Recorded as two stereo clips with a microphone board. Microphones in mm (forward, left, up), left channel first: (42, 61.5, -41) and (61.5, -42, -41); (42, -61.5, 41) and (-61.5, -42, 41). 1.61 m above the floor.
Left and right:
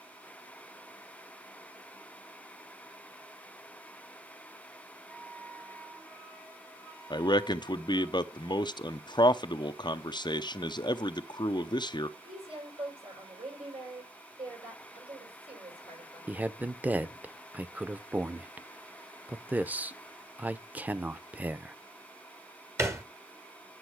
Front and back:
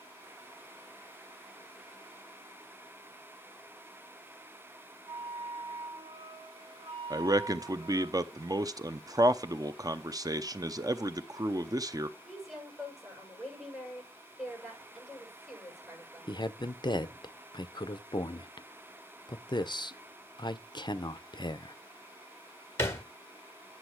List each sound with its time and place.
5.1 s a flute: 175° left, 2 m
7.1 s a man speaking: 130° left, 0.6 m
12.2 s a woman speaking: 100° right, 6.5 m
16.3 s a man speaking: 10° right, 0.6 m
22.8 s a thud: 50° right, 1.4 m